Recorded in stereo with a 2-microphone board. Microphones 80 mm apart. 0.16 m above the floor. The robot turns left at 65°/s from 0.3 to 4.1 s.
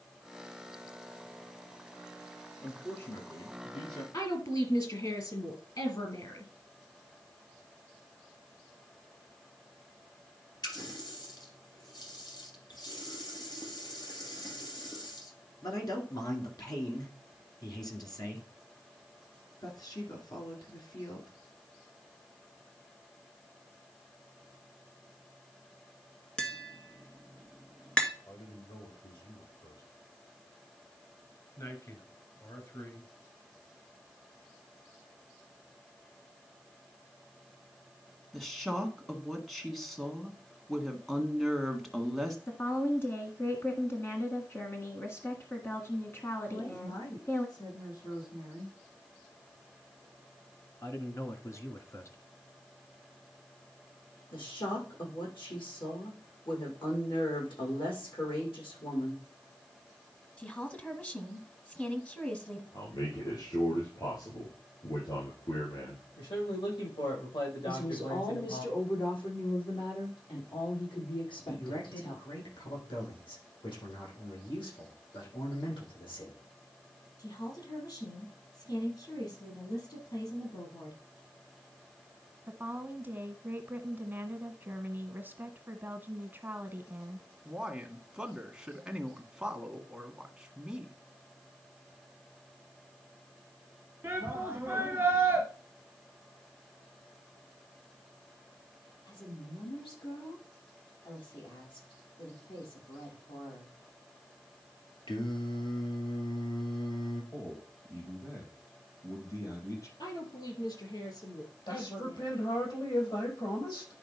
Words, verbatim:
Unfortunately, these are... I don't believe Mister Harrison will ever marry. But I don't mind the pain, he hastened to say. Bathsheba followed to the field. I didn't know it was you at first. Naked, R three. The shock of what she saw would have unnerved a less... The following day, Great Britain demanded of Germany respect for Belgian neutrality what and... Fail said Nurse Rosemary. I didn't know it was you at first. The shock of what she saw would have unnerved a less courageous woman. She halted her machine, scanning curiously. I'll make it as short as possible, went on the queer man. You're certainly looking for it, replied the doctor. This was all Mister Oberdoffer knew of the matter, and all he could be expected. He erected great public buildings, which were not only useful, but ornamental to the city. She halted her machine, scanning curiously the list of plays on the billboard. The following day, Great Britain demanded of Germany respect for Belgian neutrality and... Why in thunder should anyone follow or watch me? As a mourner's girl? Elsie asked, with a face of red horror. Do... Oh, even then, would the average... I don't believe Mister Harrison would... Desperate and heartily, if I promised.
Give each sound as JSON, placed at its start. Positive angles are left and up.
{"t": 2.6, "sound": "a man speaking", "azimuth_deg": -175, "distance_m": 4.0}
{"t": 4.1, "sound": "a woman speaking", "side_deg": 50, "distance_m": 3.0}
{"t": 10.6, "sound": "a running tap", "side_deg": 60, "distance_m": 2.5}
{"t": 15.6, "sound": "a man speaking", "side_deg": 55, "distance_m": 2.0}
{"t": 19.6, "sound": "a woman speaking", "side_deg": 55, "distance_m": 2.5}
{"t": 26.4, "sound": "tapping", "side_deg": 15, "distance_m": 1.7}
{"t": 28.2, "sound": "a man speaking", "side_deg": 75, "distance_m": 7.5}
{"t": 31.6, "sound": "a man speaking", "side_deg": 45, "distance_m": 2.5}
{"t": 38.3, "sound": "a woman speaking", "side_deg": 0, "distance_m": 1.6}
{"t": 42.5, "sound": "a woman speaking", "side_deg": 30, "distance_m": 1.4}
{"t": 46.5, "sound": "a woman speaking", "side_deg": 65, "distance_m": 7.5}
{"t": 50.8, "sound": "a man speaking", "side_deg": 40, "distance_m": 1.3}
{"t": 54.3, "sound": "a woman speaking", "side_deg": 80, "distance_m": 6.5}
{"t": 60.4, "sound": "a woman speaking", "side_deg": 20, "distance_m": 1.6}
{"t": 62.7, "sound": "a man speaking", "side_deg": 55, "distance_m": 6.0}
{"t": 66.2, "sound": "a man speaking", "side_deg": 75, "distance_m": 7.5}
{"t": 67.6, "sound": "a woman speaking", "side_deg": 80, "distance_m": 6.5}
{"t": 71.5, "sound": "a man speaking", "side_deg": 75, "distance_m": 6.5}
{"t": 77.2, "sound": "a woman speaking", "side_deg": 60, "distance_m": 4.5}
{"t": 82.5, "sound": "a woman speaking", "side_deg": -25, "distance_m": 1.2}
{"t": 87.5, "sound": "a man speaking", "side_deg": -10, "distance_m": 1.1}
{"t": 94.0, "sound": "a shout", "side_deg": -20, "distance_m": 2.0}
{"t": 99.0, "sound": "a woman speaking", "side_deg": 75, "distance_m": 6.0}
{"t": 105.1, "sound": "singing", "side_deg": 70, "distance_m": 1.8}
{"t": 107.3, "sound": "a man speaking", "side_deg": 40, "distance_m": 4.0}
{"t": 110.0, "sound": "a woman speaking", "side_deg": 55, "distance_m": 5.0}
{"t": 111.7, "sound": "a woman speaking", "side_deg": 70, "distance_m": 5.0}